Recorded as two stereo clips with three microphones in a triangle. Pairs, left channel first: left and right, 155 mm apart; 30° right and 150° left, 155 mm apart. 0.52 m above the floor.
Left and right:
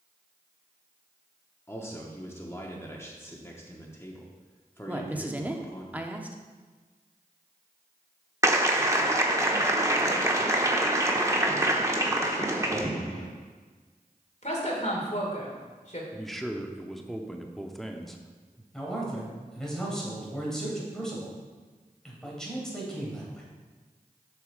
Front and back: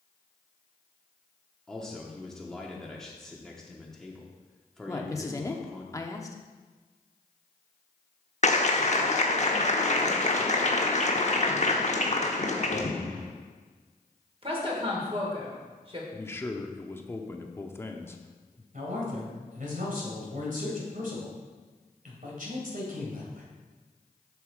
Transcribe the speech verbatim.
Also, he was delighted that I should sit next to him at table. For what, this is in it? I asked. Presto con fuoco. Be sure it was open at both ends. Now Arthur and his household were in search of Percival, and by chance they came that way.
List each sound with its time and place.
1.7 s a man speaking: 50° left, 0.9 m
4.9 s a woman speaking: 30° right, 0.7 m
8.4 s a clap: 25° right, 0.9 m
14.4 s a woman speaking: 110° left, 2.0 m
16.1 s a man speaking: 5° left, 0.6 m
18.7 s a man speaking: 175° left, 2 m